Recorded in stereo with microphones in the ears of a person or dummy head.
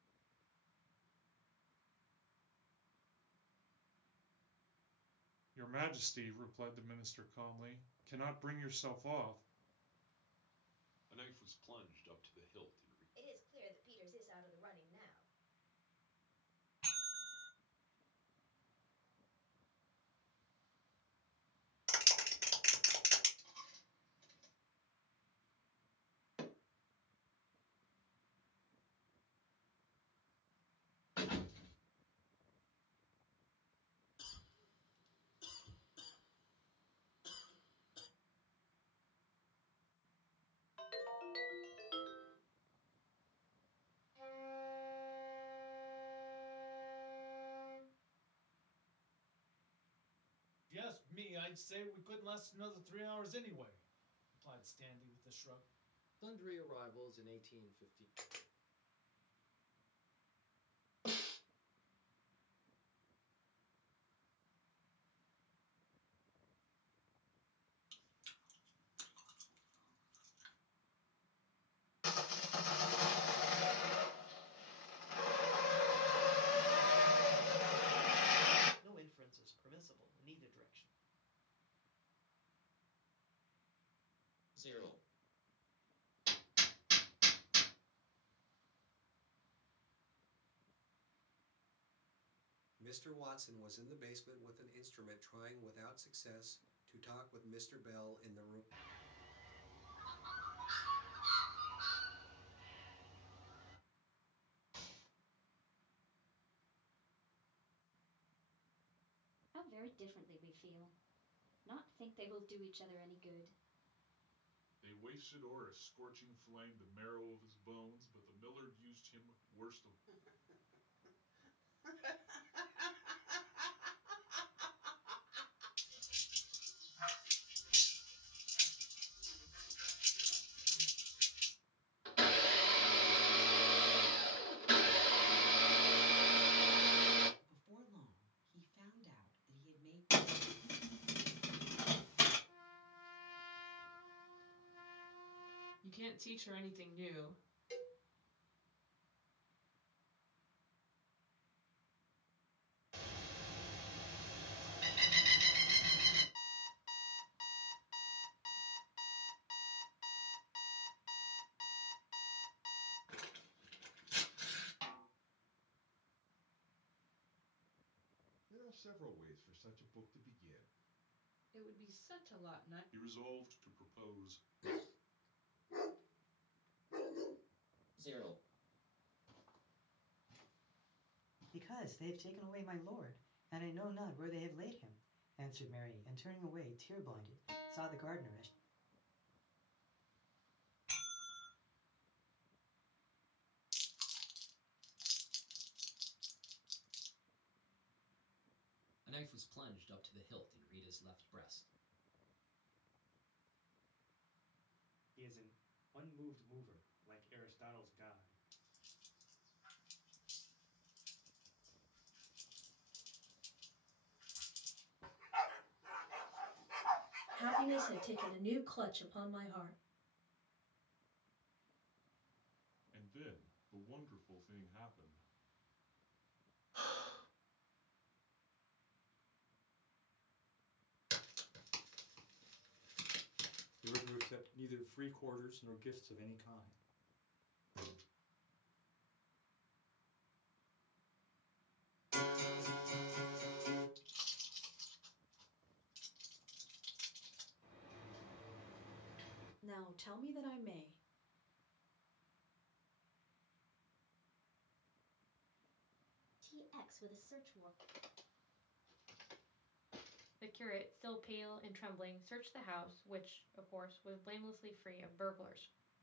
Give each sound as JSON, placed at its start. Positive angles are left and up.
{"t": 5.6, "sound": "a man speaking", "side_deg": -50, "distance_m": 0.5}
{"t": 11.1, "sound": "a man speaking", "side_deg": 10, "distance_m": 0.8}
{"t": 13.2, "sound": "a woman speaking", "side_deg": -20, "distance_m": 1.3}
{"t": 16.8, "sound": "a bell", "side_deg": -15, "distance_m": 1.0}
{"t": 21.9, "sound": "a clap", "side_deg": -15, "distance_m": 1.4}
{"t": 23.4, "sound": "a dropped coin", "side_deg": -25, "distance_m": 0.8}
{"t": 26.4, "sound": "hammering", "side_deg": -5, "distance_m": 0.8}
{"t": 31.2, "sound": "a thud", "side_deg": 15, "distance_m": 0.8}
{"t": 34.2, "sound": "a cough", "side_deg": 25, "distance_m": 0.8}
{"t": 40.8, "sound": "a ringtone", "side_deg": 5, "distance_m": 0.8}
{"t": 44.1, "sound": "a flute", "side_deg": -20, "distance_m": 1.3}
{"t": 50.7, "sound": "a man speaking", "side_deg": -45, "distance_m": 1.3}
{"t": 56.2, "sound": "a man speaking", "side_deg": 40, "distance_m": 0.6}
{"t": 58.2, "sound": "a camera shutter", "side_deg": 0, "distance_m": 0.6}
{"t": 61.0, "sound": "a snare drum", "side_deg": -5, "distance_m": 1.5}
{"t": 67.9, "sound": "chewing", "side_deg": -65, "distance_m": 1.0}
{"t": 72.0, "sound": "sawing", "side_deg": 50, "distance_m": 0.6}
{"t": 78.8, "sound": "a man speaking", "side_deg": -30, "distance_m": 0.7}
{"t": 84.6, "sound": "a man speaking", "side_deg": 65, "distance_m": 0.8}
{"t": 86.3, "sound": "hammering", "side_deg": -55, "distance_m": 1.3}
{"t": 92.8, "sound": "a man speaking", "side_deg": -70, "distance_m": 0.8}
{"t": 98.7, "sound": "a bird", "side_deg": -40, "distance_m": 0.7}
{"t": 104.7, "sound": "a gunshot", "side_deg": -35, "distance_m": 1.5}
{"t": 109.5, "sound": "a woman speaking", "side_deg": -20, "distance_m": 0.5}
{"t": 114.8, "sound": "a man speaking", "side_deg": -75, "distance_m": 0.9}
{"t": 120.1, "sound": "laughter", "side_deg": -60, "distance_m": 1.2}
{"t": 125.8, "sound": "a rattle", "side_deg": -10, "distance_m": 1.4}
{"t": 132.1, "sound": "a blender", "side_deg": -35, "distance_m": 1.4}
{"t": 137.4, "sound": "a woman speaking", "side_deg": -30, "distance_m": 1.4}
{"t": 140.1, "sound": "a thud", "side_deg": 15, "distance_m": 0.8}
{"t": 142.5, "sound": "a trumpet", "side_deg": 25, "distance_m": 1.0}
{"t": 145.8, "sound": "a woman speaking", "side_deg": -15, "distance_m": 1.5}
{"t": 147.7, "sound": "a cowbell", "side_deg": -10, "distance_m": 1.6}
{"t": 152.9, "sound": "a bird", "side_deg": -55, "distance_m": 1.2}
{"t": 156.3, "sound": "an alarm clock", "side_deg": 45, "distance_m": 0.9}
{"t": 163.1, "sound": "tearing paper", "side_deg": -15, "distance_m": 1.3}
{"t": 164.8, "sound": "a snare drum", "side_deg": -20, "distance_m": 0.8}
{"t": 168.5, "sound": "a man speaking", "side_deg": -60, "distance_m": 0.6}
{"t": 171.5, "sound": "a woman speaking", "side_deg": -60, "distance_m": 1.3}
{"t": 172.9, "sound": "a man speaking", "side_deg": -60, "distance_m": 0.9}
{"t": 174.6, "sound": "a dog barking", "side_deg": 45, "distance_m": 1.2}
{"t": 178.0, "sound": "a man speaking", "side_deg": -20, "distance_m": 1.1}
{"t": 179.3, "sound": "footsteps", "side_deg": -15, "distance_m": 1.8}
{"t": 181.5, "sound": "a man speaking", "side_deg": 5, "distance_m": 0.7}
{"t": 187.5, "sound": "a guitar", "side_deg": -10, "distance_m": 1.6}
{"t": 190.9, "sound": "a bell", "side_deg": -15, "distance_m": 1.4}
{"t": 193.7, "sound": "chewing", "side_deg": 0, "distance_m": 0.5}
{"t": 199.1, "sound": "a man speaking", "side_deg": -65, "distance_m": 1.6}
{"t": 205.2, "sound": "a man speaking", "side_deg": -15, "distance_m": 1.1}
{"t": 208.5, "sound": "a rattle", "side_deg": 40, "distance_m": 1.1}
{"t": 215.0, "sound": "a dog barking", "side_deg": -5, "distance_m": 1.2}
{"t": 217.4, "sound": "a woman speaking", "side_deg": -30, "distance_m": 1.1}
{"t": 222.9, "sound": "a man speaking", "side_deg": -5, "distance_m": 1.6}
{"t": 226.7, "sound": "breathing", "side_deg": -80, "distance_m": 0.9}
{"t": 231.1, "sound": "a crack", "side_deg": -70, "distance_m": 1.5}
{"t": 233.8, "sound": "a man speaking", "side_deg": 60, "distance_m": 0.7}
{"t": 237.8, "sound": "a crack", "side_deg": -65, "distance_m": 0.6}
{"t": 242.1, "sound": "a guitar", "side_deg": -50, "distance_m": 1.6}
{"t": 243.9, "sound": "a pop", "side_deg": -30, "distance_m": 1.0}
{"t": 247.6, "sound": "a sliding door", "side_deg": -30, "distance_m": 0.8}
{"t": 249.6, "sound": "a woman speaking", "side_deg": 0, "distance_m": 0.5}
{"t": 256.4, "sound": "a woman speaking", "side_deg": -70, "distance_m": 1.5}
{"t": 257.8, "sound": "footsteps", "side_deg": 15, "distance_m": 1.5}
{"t": 260.4, "sound": "a woman speaking", "side_deg": 10, "distance_m": 0.8}